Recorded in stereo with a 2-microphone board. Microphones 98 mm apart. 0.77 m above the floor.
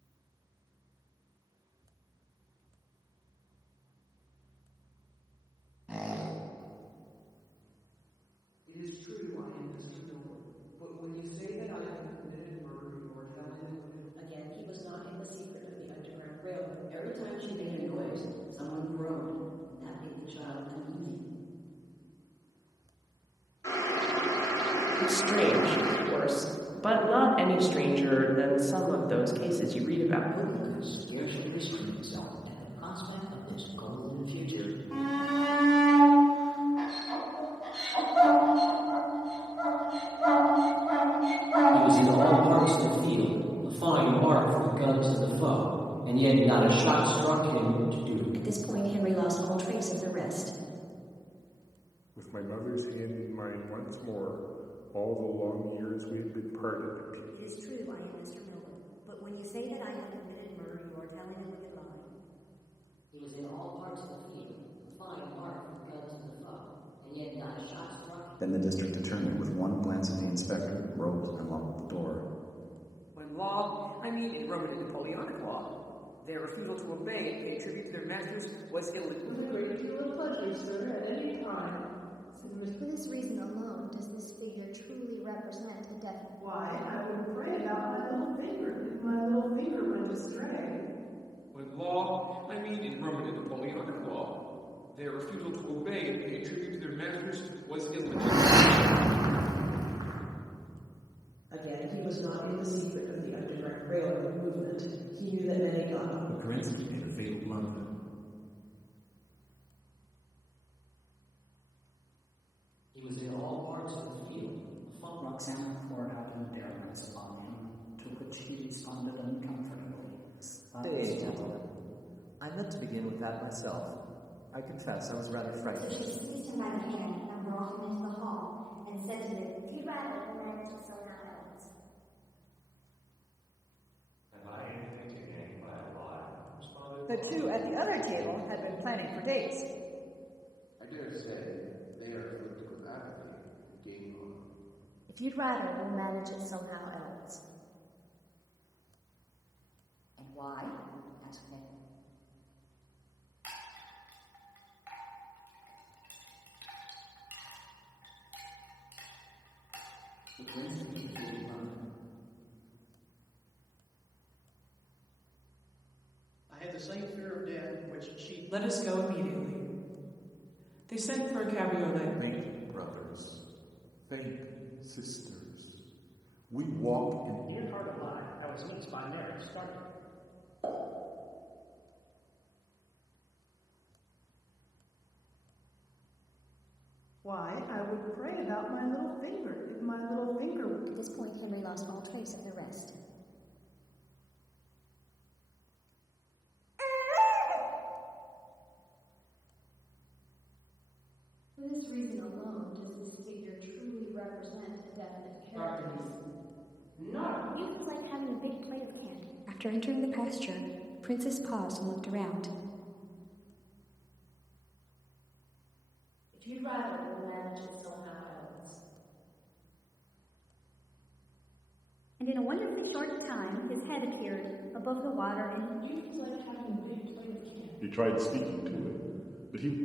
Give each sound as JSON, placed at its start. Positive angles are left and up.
{"t": 5.9, "sound": "a squeak", "side_deg": -10, "distance_m": 1.2}
{"t": 8.7, "sound": "a woman speaking", "side_deg": 50, "distance_m": 2.5}
{"t": 14.2, "sound": "a woman speaking", "side_deg": -60, "distance_m": 1.8}
{"t": 16.9, "sound": "a woman speaking", "side_deg": 10, "distance_m": 3.0}
{"t": 23.6, "sound": "boiling", "side_deg": 35, "distance_m": 1.8}
{"t": 25.0, "sound": "a woman speaking", "side_deg": 5, "distance_m": 1.0}
{"t": 30.3, "sound": "a man speaking", "side_deg": 75, "distance_m": 2.0}
{"t": 34.9, "sound": "a shout", "side_deg": 5, "distance_m": 2.5}
{"t": 41.7, "sound": "a man speaking", "side_deg": -55, "distance_m": 2.0}
{"t": 48.3, "sound": "a woman speaking", "side_deg": 0, "distance_m": 1.6}
{"t": 52.2, "sound": "a man speaking", "side_deg": 30, "distance_m": 0.7}
{"t": 57.3, "sound": "a woman speaking", "side_deg": 30, "distance_m": 1.0}
{"t": 63.1, "sound": "a man speaking", "side_deg": 55, "distance_m": 2.0}
{"t": 68.4, "sound": "a man speaking", "side_deg": 35, "distance_m": 0.8}
{"t": 73.2, "sound": "a man speaking", "side_deg": 25, "distance_m": 0.8}
{"t": 79.2, "sound": "a woman speaking", "side_deg": 65, "distance_m": 1.3}
{"t": 82.8, "sound": "a woman speaking", "side_deg": -45, "distance_m": 0.9}
{"t": 86.4, "sound": "a woman speaking", "side_deg": -35, "distance_m": 2.5}
{"t": 91.5, "sound": "a man speaking", "side_deg": -5, "distance_m": 1.2}
{"t": 98.0, "sound": "a whoosh", "side_deg": -45, "distance_m": 0.8}
{"t": 101.5, "sound": "a woman speaking", "side_deg": -40, "distance_m": 1.1}
{"t": 106.3, "sound": "a man speaking", "side_deg": 25, "distance_m": 1.1}
{"t": 112.9, "sound": "a man speaking", "side_deg": 55, "distance_m": 3.0}
{"t": 115.2, "sound": "a man speaking", "side_deg": 35, "distance_m": 0.9}
{"t": 120.4, "sound": "a man speaking", "side_deg": -35, "distance_m": 0.7}
{"t": 125.8, "sound": "a woman speaking", "side_deg": -65, "distance_m": 2.5}
{"t": 129.6, "sound": "a woman speaking", "side_deg": -30, "distance_m": 2.0}
{"t": 134.3, "sound": "a man speaking", "side_deg": -60, "distance_m": 3.0}
{"t": 137.1, "sound": "a woman speaking", "side_deg": -25, "distance_m": 0.7}
{"t": 140.8, "sound": "a man speaking", "side_deg": 60, "distance_m": 1.4}
{"t": 145.1, "sound": "a woman speaking", "side_deg": -40, "distance_m": 0.6}
{"t": 150.2, "sound": "a woman speaking", "side_deg": 45, "distance_m": 1.0}
{"t": 153.4, "sound": "a chime", "side_deg": -20, "distance_m": 1.7}
{"t": 160.4, "sound": "a man speaking", "side_deg": 65, "distance_m": 1.7}
{"t": 166.5, "sound": "a man speaking", "side_deg": -10, "distance_m": 1.6}
{"t": 168.5, "sound": "a woman speaking", "side_deg": -5, "distance_m": 1.3}
{"t": 172.2, "sound": "a man speaking", "side_deg": -45, "distance_m": 0.8}
{"t": 177.5, "sound": "a man speaking", "side_deg": 50, "distance_m": 0.8}
{"t": 180.6, "sound": "a pop", "side_deg": -60, "distance_m": 1.8}
{"t": 187.2, "sound": "a woman speaking", "side_deg": 30, "distance_m": 0.8}
{"t": 190.9, "sound": "a woman speaking", "side_deg": 45, "distance_m": 0.6}
{"t": 196.8, "sound": "a baby crying", "side_deg": -25, "distance_m": 0.5}
{"t": 201.6, "sound": "a woman speaking", "side_deg": -65, "distance_m": 1.8}
{"t": 205.5, "sound": "a man speaking", "side_deg": 0, "distance_m": 3.0}
{"t": 207.5, "sound": "a woman speaking", "side_deg": -20, "distance_m": 0.9}
{"t": 209.5, "sound": "a woman speaking", "side_deg": 0, "distance_m": 0.6}
{"t": 216.3, "sound": "a woman speaking", "side_deg": -60, "distance_m": 2.5}
{"t": 222.2, "sound": "a woman speaking", "side_deg": 20, "distance_m": 0.7}
{"t": 225.8, "sound": "a woman speaking", "side_deg": 65, "distance_m": 3.0}
{"t": 227.8, "sound": "a man speaking", "side_deg": -5, "distance_m": 0.7}